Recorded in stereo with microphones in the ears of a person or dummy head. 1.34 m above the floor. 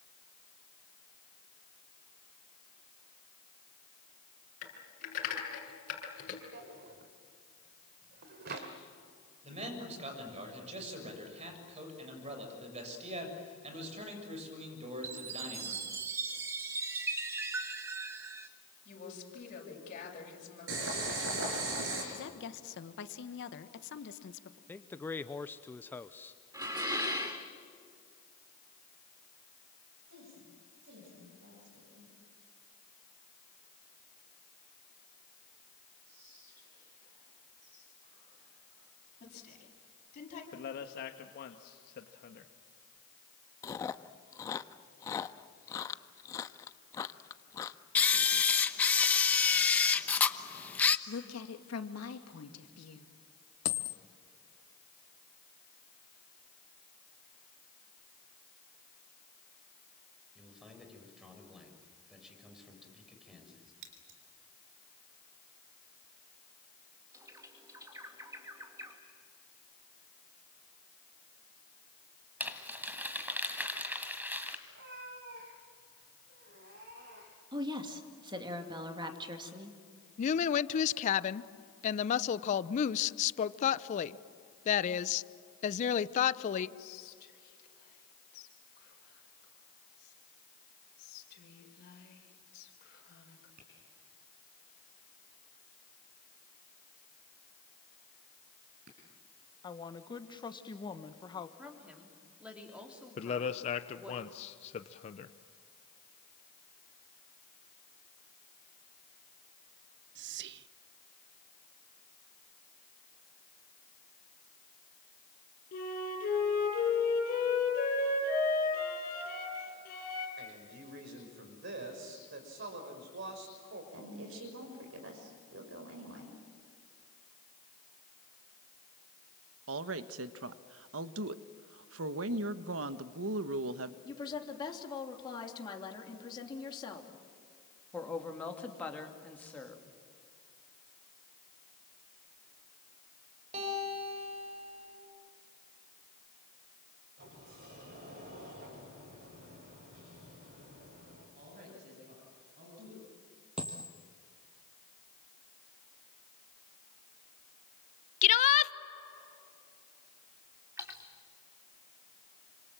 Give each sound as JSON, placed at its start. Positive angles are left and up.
{"t": 4.6, "sound": "typing on a keyboard", "side_deg": 50, "distance_m": 6.0}
{"t": 6.5, "sound": "a drawer", "side_deg": -55, "distance_m": 2.5}
{"t": 9.4, "sound": "a man speaking", "side_deg": -40, "distance_m": 7.0}
{"t": 15.0, "sound": "a chime", "side_deg": -15, "distance_m": 0.6}
{"t": 18.9, "sound": "a woman speaking", "side_deg": 45, "distance_m": 9.0}
{"t": 20.7, "sound": "boiling", "side_deg": -65, "distance_m": 5.0}
{"t": 22.1, "sound": "a woman speaking", "side_deg": 65, "distance_m": 1.5}
{"t": 24.7, "sound": "a man speaking", "side_deg": 10, "distance_m": 0.8}
{"t": 26.5, "sound": "dishes clattering", "side_deg": -20, "distance_m": 2.5}
{"t": 30.1, "sound": "a woman speaking", "side_deg": -65, "distance_m": 8.5}
{"t": 36.0, "sound": "whispering", "side_deg": -70, "distance_m": 9.0}
{"t": 39.2, "sound": "a woman speaking", "side_deg": 40, "distance_m": 10.0}
{"t": 40.5, "sound": "a man speaking", "side_deg": 55, "distance_m": 1.4}
{"t": 43.6, "sound": "chewing", "side_deg": 20, "distance_m": 0.9}
{"t": 48.0, "sound": "a camera shutter", "side_deg": 5, "distance_m": 1.0}
{"t": 51.1, "sound": "a woman speaking", "side_deg": 80, "distance_m": 2.0}
{"t": 53.6, "sound": "a dropped coin", "side_deg": 50, "distance_m": 1.1}
{"t": 60.4, "sound": "a man speaking", "side_deg": -5, "distance_m": 5.5}
{"t": 63.8, "sound": "scissors", "side_deg": -70, "distance_m": 3.5}
{"t": 67.1, "sound": "a bird", "side_deg": -20, "distance_m": 2.5}
{"t": 72.4, "sound": "crumpling", "side_deg": -10, "distance_m": 2.5}
{"t": 74.7, "sound": "a cat meowing", "side_deg": -65, "distance_m": 7.0}
{"t": 77.5, "sound": "a woman speaking", "side_deg": -25, "distance_m": 2.5}
{"t": 80.2, "sound": "a woman speaking", "side_deg": 40, "distance_m": 0.8}
{"t": 86.8, "sound": "whispering", "side_deg": 55, "distance_m": 5.0}
{"t": 93.6, "sound": "tapping", "side_deg": -55, "distance_m": 5.0}
{"t": 99.6, "sound": "a woman speaking", "side_deg": 20, "distance_m": 1.5}
{"t": 101.6, "sound": "a woman speaking", "side_deg": -10, "distance_m": 3.5}
{"t": 103.2, "sound": "a man speaking", "side_deg": 35, "distance_m": 0.8}
{"t": 110.2, "sound": "whispering", "side_deg": -60, "distance_m": 0.6}
{"t": 115.7, "sound": "a flute", "side_deg": 50, "distance_m": 8.5}
{"t": 120.4, "sound": "a man speaking", "side_deg": -60, "distance_m": 5.0}
{"t": 123.9, "sound": "a woman speaking", "side_deg": -85, "distance_m": 6.0}
{"t": 129.7, "sound": "a woman speaking", "side_deg": -80, "distance_m": 1.1}
{"t": 134.1, "sound": "a woman speaking", "side_deg": 25, "distance_m": 3.0}
{"t": 137.9, "sound": "a woman speaking", "side_deg": 5, "distance_m": 2.5}
{"t": 143.5, "sound": "a guitar", "side_deg": -40, "distance_m": 6.0}
{"t": 147.2, "sound": "a sliding door", "side_deg": -55, "distance_m": 7.0}
{"t": 151.4, "sound": "a woman speaking", "side_deg": -55, "distance_m": 8.5}
{"t": 153.6, "sound": "a dropped coin", "side_deg": -5, "distance_m": 1.7}
{"t": 158.2, "sound": "a shout", "side_deg": 40, "distance_m": 1.0}
{"t": 160.8, "sound": "a splash", "side_deg": -15, "distance_m": 2.5}